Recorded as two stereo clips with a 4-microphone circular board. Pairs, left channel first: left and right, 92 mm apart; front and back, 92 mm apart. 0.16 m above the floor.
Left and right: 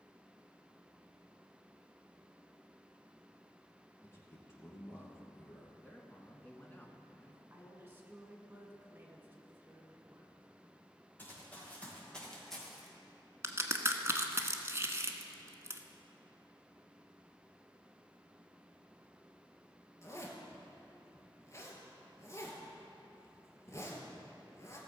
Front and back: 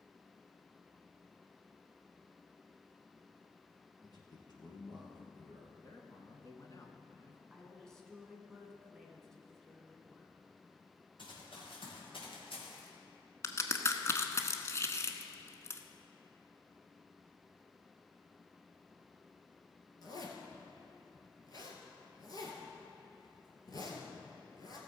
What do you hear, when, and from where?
4.0 s a man speaking: 35° left, 3 m
5.8 s a man speaking: 25° left, 1.7 m
7.5 s a woman speaking: 80° right, 1.7 m
11.2 s running footsteps: 20° left, 4.5 m; by 12.9 s straight ahead, 3.5 m
13.4 s a crack: 45° right, 0.9 m
20.0 s a zipper: 35° left, 2 m